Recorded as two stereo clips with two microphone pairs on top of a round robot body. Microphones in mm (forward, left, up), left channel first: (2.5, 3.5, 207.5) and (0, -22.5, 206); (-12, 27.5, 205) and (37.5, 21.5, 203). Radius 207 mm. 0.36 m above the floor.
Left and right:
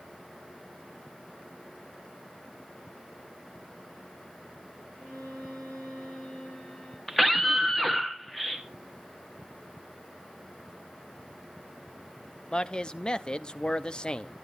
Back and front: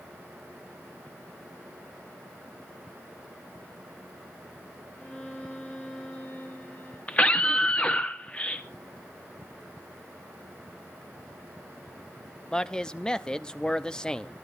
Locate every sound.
5.0 s a violin: 120° left, 5 m
7.1 s a scream: 165° left, 1.5 m
12.5 s a man speaking: 105° left, 0.9 m